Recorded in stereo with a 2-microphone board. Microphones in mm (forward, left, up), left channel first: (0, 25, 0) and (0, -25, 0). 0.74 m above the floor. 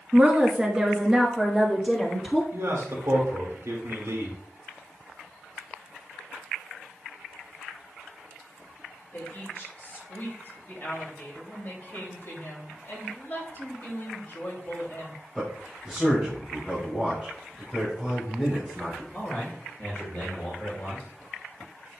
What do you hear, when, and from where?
0.1 s a woman speaking: 25° right (ahead or behind), 1.1 m; by 2.4 s centre (ahead or behind), 2 m
2.5 s a man speaking: 70° right (ahead or behind), 2.5 m
9.1 s a woman speaking: 40° left (ahead or behind), 3 m
15.3 s a man speaking: 10° right (ahead or behind), 4.5 m
19.1 s a man speaking: 30° left (ahead or behind), 3.5 m